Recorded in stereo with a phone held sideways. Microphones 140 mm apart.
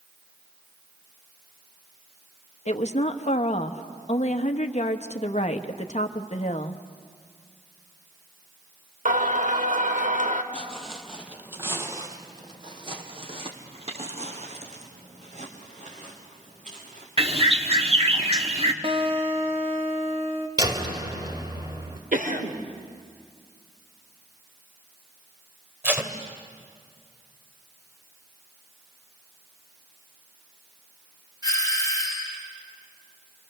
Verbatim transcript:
It was not far off, only a hundred yards to the right at the top of the hill.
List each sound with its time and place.
2.7 s a woman speaking: 55° left (ahead or behind), 1.1 m
9.1 s singing: 65° right (ahead or behind), 1.2 m
10.5 s footsteps: 10° left (ahead or behind), 1.7 m; by 17.1 s 60° right (ahead or behind), 5 m
17.2 s a bird: 45° right (ahead or behind), 1.6 m
18.8 s a guitar: 40° right (ahead or behind), 1.7 m
20.6 s a door slam: 30° right (ahead or behind), 3 m
22.1 s a cough: 70° right (ahead or behind), 3 m
25.8 s tape being pulled: 15° right (ahead or behind), 2 m
31.4 s a doorbell: 30° right (ahead or behind), 4 m